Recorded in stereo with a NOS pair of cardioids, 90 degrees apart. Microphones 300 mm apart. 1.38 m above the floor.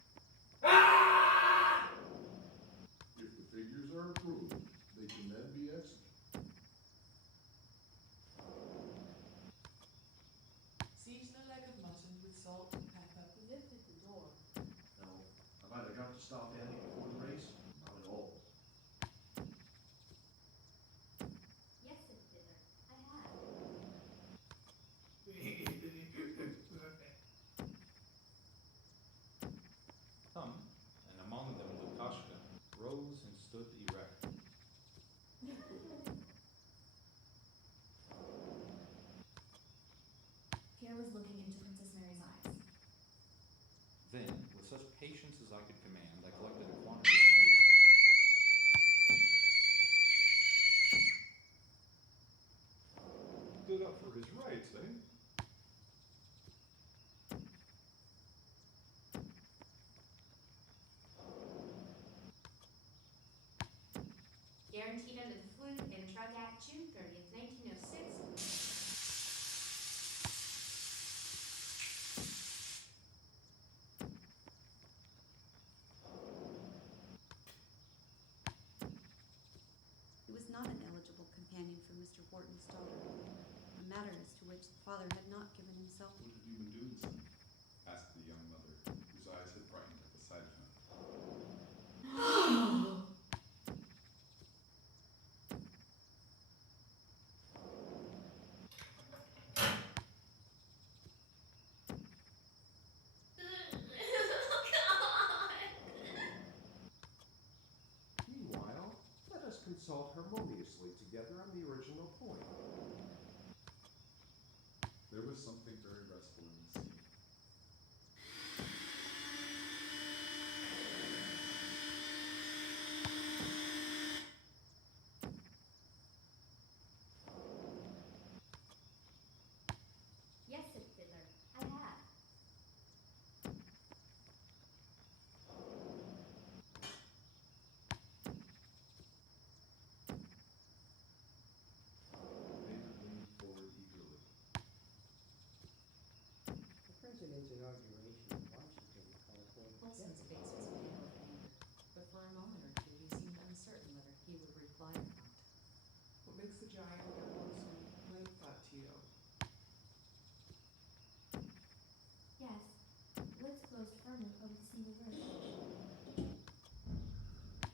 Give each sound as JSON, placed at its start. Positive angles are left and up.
{"t": 0.6, "sound": "a scream", "azimuth_deg": 35, "distance_m": 1.7}
{"t": 3.1, "sound": "a man speaking", "azimuth_deg": -65, "distance_m": 1.9}
{"t": 5.1, "sound": "a snare drum", "azimuth_deg": -35, "distance_m": 2.5}
{"t": 11.0, "sound": "a woman speaking", "azimuth_deg": -40, "distance_m": 1.5}
{"t": 13.3, "sound": "a woman speaking", "azimuth_deg": -20, "distance_m": 2.5}
{"t": 14.9, "sound": "a man speaking", "azimuth_deg": -20, "distance_m": 2.0}
{"t": 21.8, "sound": "a woman speaking", "azimuth_deg": 45, "distance_m": 1.2}
{"t": 25.3, "sound": "laughter", "azimuth_deg": -20, "distance_m": 1.5}
{"t": 30.4, "sound": "a man speaking", "azimuth_deg": -15, "distance_m": 1.3}
{"t": 35.4, "sound": "laughter", "azimuth_deg": -5, "distance_m": 1.4}
{"t": 40.8, "sound": "a woman speaking", "azimuth_deg": -15, "distance_m": 2.5}
{"t": 44.0, "sound": "a man speaking", "azimuth_deg": -30, "distance_m": 0.9}
{"t": 47.0, "sound": "a scream", "azimuth_deg": -5, "distance_m": 0.8}
{"t": 53.7, "sound": "a man speaking", "azimuth_deg": -35, "distance_m": 1.1}
{"t": 64.7, "sound": "a woman speaking", "azimuth_deg": -25, "distance_m": 2.5}
{"t": 68.4, "sound": "frying", "azimuth_deg": 0, "distance_m": 1.2}
{"t": 71.8, "sound": "a finger snap", "azimuth_deg": -40, "distance_m": 2.5}
{"t": 77.5, "sound": "chopping", "azimuth_deg": 25, "distance_m": 0.9}
{"t": 80.3, "sound": "a woman speaking", "azimuth_deg": 50, "distance_m": 0.6}
{"t": 86.2, "sound": "a man speaking", "azimuth_deg": 25, "distance_m": 1.6}
{"t": 92.0, "sound": "a gasp", "azimuth_deg": -10, "distance_m": 1.5}
{"t": 98.7, "sound": "a microwave", "azimuth_deg": -25, "distance_m": 2.5}
{"t": 103.4, "sound": "crying", "azimuth_deg": -30, "distance_m": 2.5}
{"t": 108.3, "sound": "a man speaking", "azimuth_deg": 40, "distance_m": 0.6}
{"t": 115.1, "sound": "a man speaking", "azimuth_deg": 55, "distance_m": 0.8}
{"t": 118.2, "sound": "a blender", "azimuth_deg": 40, "distance_m": 1.1}
{"t": 130.5, "sound": "a woman speaking", "azimuth_deg": -30, "distance_m": 1.3}
{"t": 136.7, "sound": "a whoosh", "azimuth_deg": 30, "distance_m": 0.9}
{"t": 142.7, "sound": "a man speaking", "azimuth_deg": 50, "distance_m": 1.6}
{"t": 146.9, "sound": "a man speaking", "azimuth_deg": 0, "distance_m": 0.9}
{"t": 149.8, "sound": "a woman speaking", "azimuth_deg": -65, "distance_m": 0.9}
{"t": 156.3, "sound": "a woman speaking", "azimuth_deg": -15, "distance_m": 1.8}
{"t": 162.4, "sound": "a woman speaking", "azimuth_deg": 60, "distance_m": 2.5}
{"t": 165.1, "sound": "a squeak", "azimuth_deg": 50, "distance_m": 0.9}
{"t": 166.7, "sound": "an explosion", "azimuth_deg": -40, "distance_m": 2.5}